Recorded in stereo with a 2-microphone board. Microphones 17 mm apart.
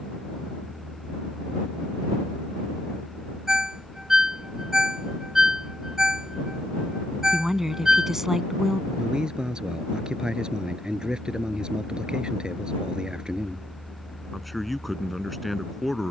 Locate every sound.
3.5 s a ringtone: 40° right (ahead or behind)
7.3 s a woman speaking: 25° right (ahead or behind)
9.0 s a man speaking: 60° right (ahead or behind)
14.3 s a man speaking: centre (ahead or behind)